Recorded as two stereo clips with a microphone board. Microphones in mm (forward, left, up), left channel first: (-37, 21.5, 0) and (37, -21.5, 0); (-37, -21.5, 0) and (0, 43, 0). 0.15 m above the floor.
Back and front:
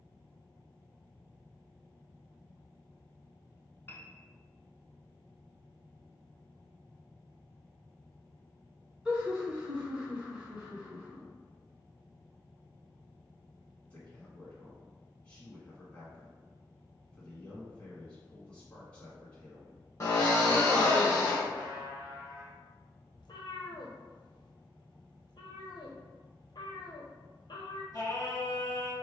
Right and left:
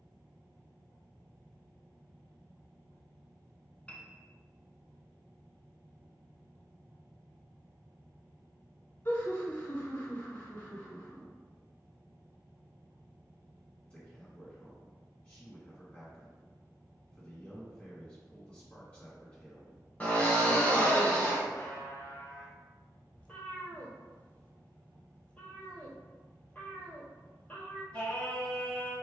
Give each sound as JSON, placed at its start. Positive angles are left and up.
{"t": 3.9, "sound": "a piano", "azimuth_deg": 180, "distance_m": 0.6}
{"t": 9.1, "sound": "laughter", "azimuth_deg": -95, "distance_m": 1.6}
{"t": 13.9, "sound": "a man speaking", "azimuth_deg": -160, "distance_m": 1.3}
{"t": 20.0, "sound": "a drill", "azimuth_deg": 180, "distance_m": 1.4}
{"t": 21.5, "sound": "a buzzer", "azimuth_deg": -105, "distance_m": 1.9}
{"t": 23.2, "sound": "a cat meowing", "azimuth_deg": 170, "distance_m": 1.0}
{"t": 27.9, "sound": "singing", "azimuth_deg": 175, "distance_m": 1.5}